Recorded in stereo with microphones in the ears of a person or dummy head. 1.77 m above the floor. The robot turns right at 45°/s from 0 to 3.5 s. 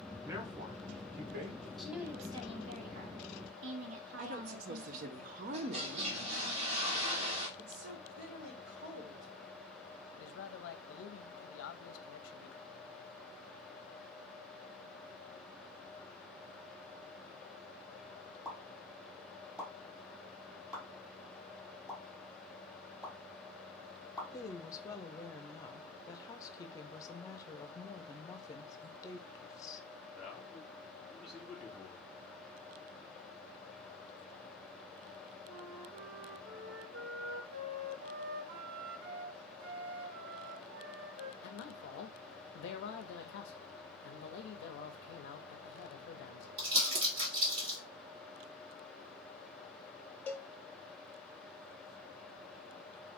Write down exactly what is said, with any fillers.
Therefore, he paid. She knew he was studying very hard, aiming at high. I don't suppose there's any harm in it. It's so bitterly cold. It's rather like alluding to the obvious connection. Lily was well aware now that housekeeping was a matter of more than muffins and date gifts. Ja, what was he looking for? At nightfall, they arrived in a castle, and the lady thereof came out at the head of her damsels.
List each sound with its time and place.
0.2 s a man speaking: 165° right, 1.3 m; by 1.7 s 100° right, 1.3 m
1.8 s a woman speaking: 175° left, 0.8 m; by 5.2 s 105° right, 0.8 m
4.2 s a woman speaking: 50° right (ahead or behind), 0.6 m
5.5 s a toilet flushing: 35° right (ahead or behind), 1.1 m
7.6 s a woman speaking: 75° right (ahead or behind), 1.2 m
10.2 s a man speaking: 80° left, 0.6 m
18.4 s a pop: 5° right (ahead or behind), 1.9 m
24.3 s a woman speaking: 20° left (ahead or behind), 0.7 m
30.1 s a man speaking: centre (ahead or behind), 2 m
35.5 s a flute: 60° right (ahead or behind), 0.8 m
41.4 s a man speaking: 65° left (ahead or behind), 0.6 m
46.6 s crumpling: 30° right (ahead or behind), 1.7 m
50.3 s a cowbell: 10° left (ahead or behind), 0.7 m